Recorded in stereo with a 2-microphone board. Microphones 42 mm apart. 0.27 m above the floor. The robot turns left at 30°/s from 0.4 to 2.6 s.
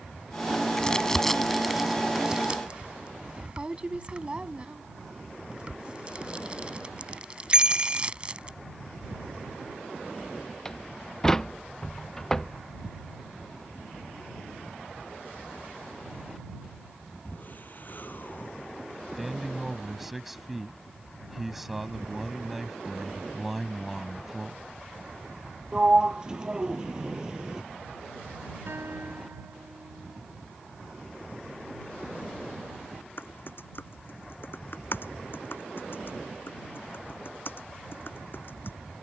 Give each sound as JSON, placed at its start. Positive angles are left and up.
{"t": 0.8, "sound": "crumpling", "side_deg": 25}
{"t": 7.5, "sound": "a bicycle bell", "side_deg": -20}
{"t": 10.7, "sound": "a door slam", "side_deg": 15}
{"t": 17.2, "sound": "a whoosh", "side_deg": 50}
{"t": 19.2, "sound": "a man speaking", "side_deg": -5}
{"t": 25.7, "sound": "a sliding door", "side_deg": -20}
{"t": 28.7, "sound": "a guitar", "side_deg": -70}
{"t": 33.2, "sound": "typing on a keyboard", "side_deg": 60}